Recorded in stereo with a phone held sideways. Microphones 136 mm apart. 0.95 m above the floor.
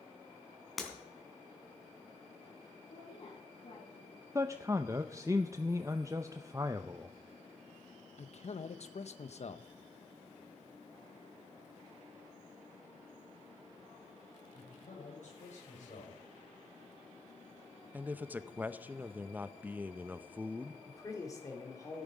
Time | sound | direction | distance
0.8 | breaking glass | centre (ahead or behind) | 3 m
2.9 | a woman speaking | 55° left (ahead or behind) | 8 m
4.3 | a man speaking | 25° right (ahead or behind) | 0.5 m
8.2 | a man speaking | 55° left (ahead or behind) | 0.8 m
14.5 | a man speaking | 60° left (ahead or behind) | 6 m
17.9 | a man speaking | 15° right (ahead or behind) | 0.6 m
20.9 | a man speaking | 25° left (ahead or behind) | 2.5 m